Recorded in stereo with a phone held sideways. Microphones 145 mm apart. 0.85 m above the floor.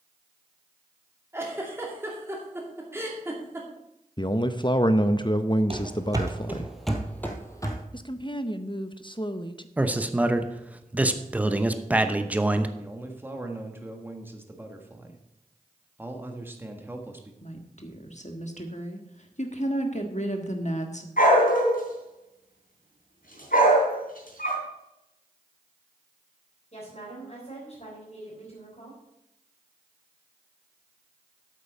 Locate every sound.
1.3 s a giggle: 15° right (ahead or behind), 2.5 m
4.2 s a man speaking: 35° left (ahead or behind), 0.5 m
5.7 s running footsteps: 40° right (ahead or behind), 1.5 m; by 7.8 s 25° left (ahead or behind), 2.0 m
7.9 s a woman speaking: 35° left (ahead or behind), 0.7 m
9.8 s a man speaking: 10° right (ahead or behind), 0.8 m
12.8 s a man speaking: 15° right (ahead or behind), 1.5 m
17.4 s a woman speaking: 55° left (ahead or behind), 1.5 m
21.2 s a dog barking: 80° left, 3 m
26.7 s a woman speaking: 50° left (ahead or behind), 4 m